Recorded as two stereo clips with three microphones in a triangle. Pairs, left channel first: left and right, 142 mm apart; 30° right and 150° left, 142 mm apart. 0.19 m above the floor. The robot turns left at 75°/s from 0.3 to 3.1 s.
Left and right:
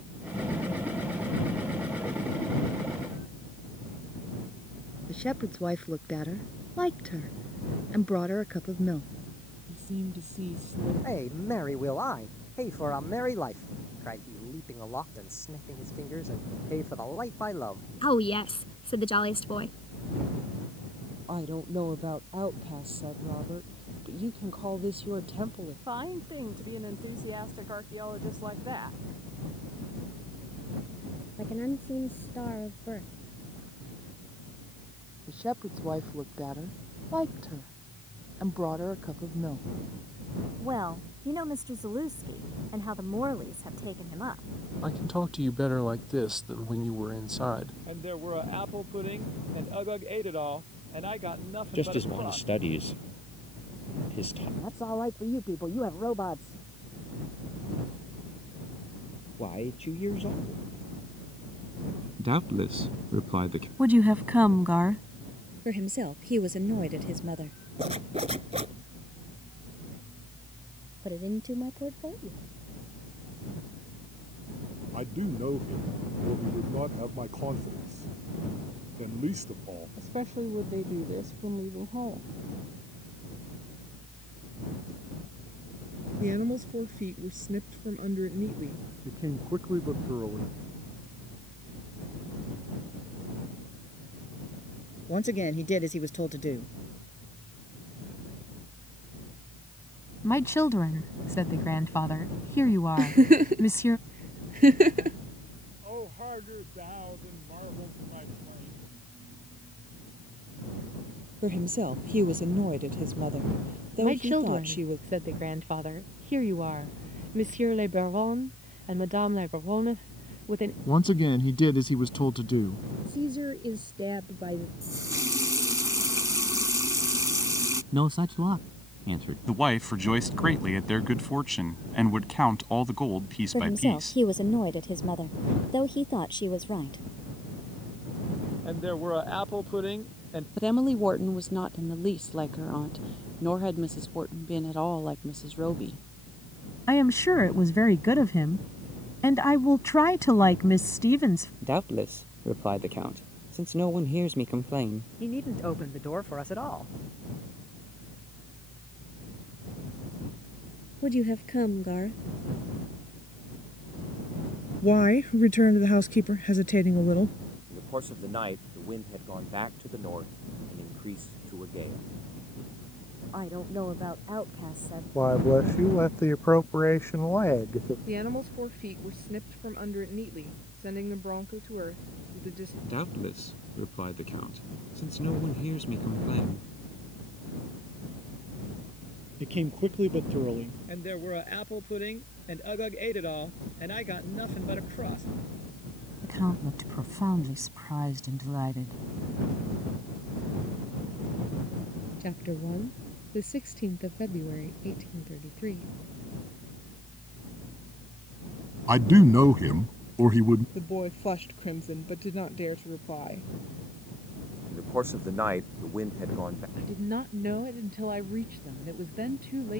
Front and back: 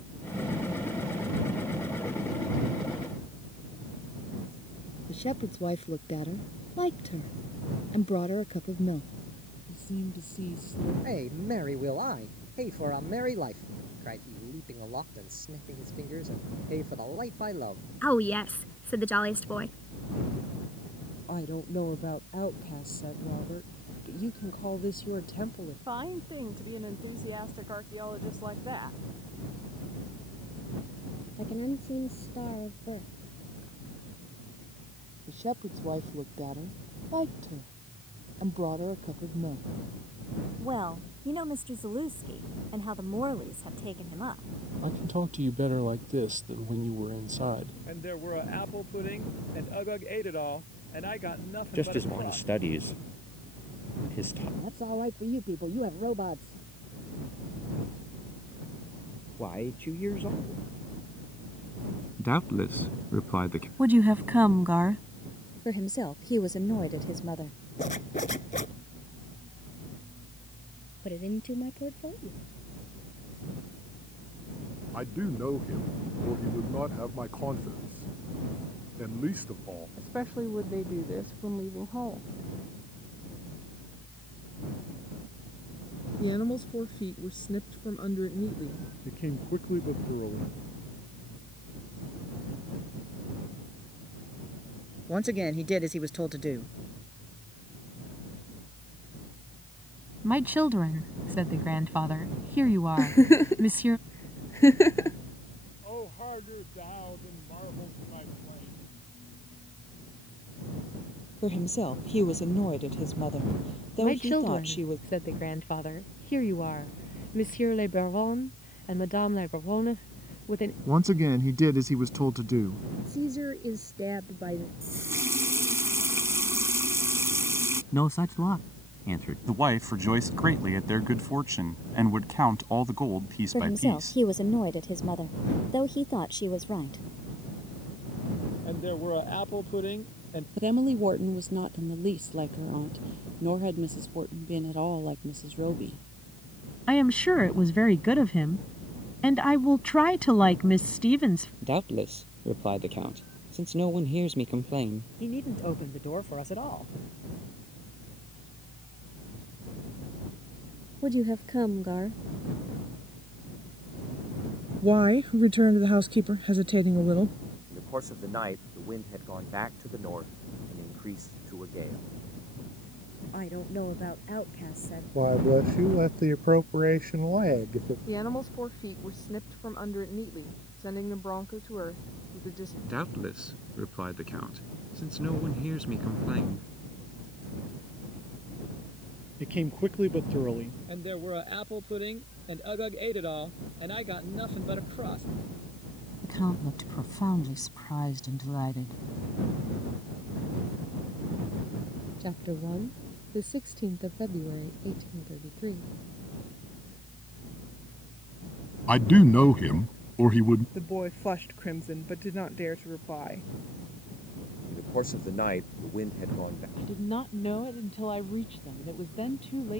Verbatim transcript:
The shepherd's wife looked at her, liked her, and brought her a cup of milk. He seemed to see slow... Hey, marry will I. Hey for a merry life, cried he, leaping aloft and snapping his fingers, and hey for the life I love. Oh, yes, said the jolliest boy. I don't know about outcasts, said Robert, but you can call this your temple. Fine thing to be an enthusiastic archaeologist like that. Like an unseen star of birth. The shepherd's wife looked at her, liked her, and brought her a cup of milk. Well, you know Mister Zaluski, and how the Morleys have taken him up. I can talk to you better like this than when you were inside. And there were an apple pudding, and Ugug ate it all, and I got nothing Just but as one studies his time. That's all right for you people. You have robots. Why, two years old? Doubtless, replied the... Would you have come, Garth? For himself, he was annoyed at his mother. Put it into my portfolio. I do know him, or he would not have my confidence. And least of all... Especially would they do this when leaving home. The animal's four feet were snipped from under it neatly. It came quickly but thoroughly. Once again, he did as he was told to do. My children, said the grandfather, here you are, Monsieur. Oh, harder thou than marbles in my flame. For himself, he was annoyed at his mother. Though My he children, thought she would... said the grandfather, here you are, Monsieur le Baron and Madame la Baronne, with an... Once again, he did as he was told to do. Caesar is stabbed by the... No such luck, answered. The wife rejoiced greatly at their good fortune, and would count all the gold piece For by himself, piece. He was annoyed at his mother, though he thought she was right. And there were an apple pudding, and... But Emily Wharton was not in the least like her aunt, nor had Missus Wharton been at all like Missus Roby. I am sure it was very good of him, and I will try to like Miss Stevens. Doubtless, replied the Count, since no one hears me complain. He needn't open the door for us at all. Would you have come, Garth? Why? Returned the housekeeper, hesitating a little. In the course of the night, the wind had gone back to the north and increased to a gale. I don't know about outcasts, said... Why, bless you, let the appropriation lag. The animal's four feet were snipped from under it neatly, sending the bronco to earth with a dis... Doubtless, replied the Count, since no one hears me complain. It came quickly but thoroughly. And there were an apple pudding, and Ugug ate it all, and I got nothing but a crust. The Count looked profoundly surprised and delighted. Chapter one. The sixteenth of February, eighteen thirty-three. I do know him, or he would... The boy flushed crimson, but did not dare to reply. In the course of the night, the wind had gone back. I did not know it until I reached them, and it was then too late.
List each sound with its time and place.
5.1 s a woman speaking: 5° left
9.7 s a woman speaking: 50° right
11.0 s a man speaking: 165° left
18.0 s a woman speaking: 45° left
21.3 s a woman speaking: 40° right
25.9 s a woman speaking: 150° right
31.4 s a woman speaking: 15° left
35.3 s a woman speaking: 170° right
40.6 s a woman speaking: 155° right
44.8 s a man speaking: 175° right
47.9 s a man speaking: 45° right
51.8 s a man speaking: 45° left
54.6 s a man speaking: 160° left
59.4 s a man speaking: 45° left
62.2 s a man speaking: 100° right
63.8 s a woman speaking: 150° right
65.7 s a woman speaking: 95° right
67.8 s a zipper: 50° right
71.0 s a woman speaking: 25° right
74.9 s a man speaking: 130° right
80.0 s a woman speaking: 130° right
86.2 s a woman speaking: 85° right
89.0 s a man speaking: 25° right
95.1 s a man speaking: 65° left
100.2 s a woman speaking: 105° left
103.0 s a giggle: 100° right
105.8 s a man speaking: 60° right
111.4 s a woman speaking: 75° right
114.0 s a woman speaking: 55° right
120.9 s a man speaking: 100° left
123.1 s a woman speaking: 145° right
124.8 s a running tap: 145° right
127.9 s a man speaking: 85° right
129.5 s a man speaking: 175° left
133.5 s a woman speaking: 30° left
138.7 s a man speaking: 5° right
140.6 s a woman speaking: 175° left
146.9 s a woman speaking: 45° left
151.6 s a man speaking: 165° right
155.2 s a man speaking: 10° left
161.0 s a woman speaking: 90° left
164.8 s a woman speaking: 100° left
167.7 s a man speaking: 145° right
173.3 s a woman speaking: 30° right
175.2 s a man speaking: 165° left
178.1 s a woman speaking: 95° right
182.8 s a man speaking: 70° left
189.4 s a man speaking: 130° right
190.9 s a man speaking: 105° left
196.2 s a woman speaking: 50° right
202.2 s a woman speaking: 95° left
208.9 s a man speaking: 90° right
210.8 s a woman speaking: 45° left
214.7 s a man speaking: 15° right
216.8 s a woman speaking: 75° right